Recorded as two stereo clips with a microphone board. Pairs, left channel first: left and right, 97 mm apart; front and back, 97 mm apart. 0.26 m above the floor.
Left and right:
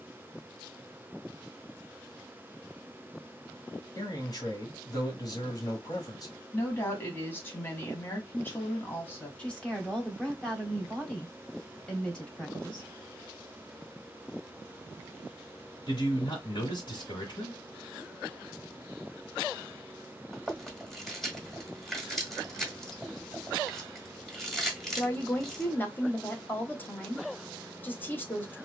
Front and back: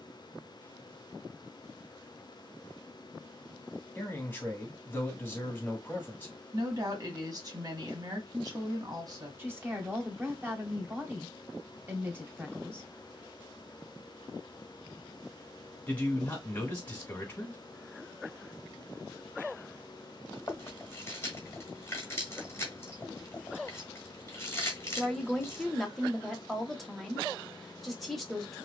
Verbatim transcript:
Herring trade, though it deserves no preference. No doubt it is to many American children also. She scared all the breath out of me body, admitted Freckles. Did you not notice discouragement? But are you going to do nothing but that all the time? Just teach those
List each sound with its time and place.
4.0 s a man speaking: 65° left, 2 m
6.5 s a woman speaking: 150° left, 1.6 m
9.4 s a woman speaking: 155° left, 1.3 m
15.9 s a man speaking: 70° left, 2.0 m
20.3 s chewing: 5° left, 1.5 m
25.0 s a woman speaking: 90° left, 0.9 m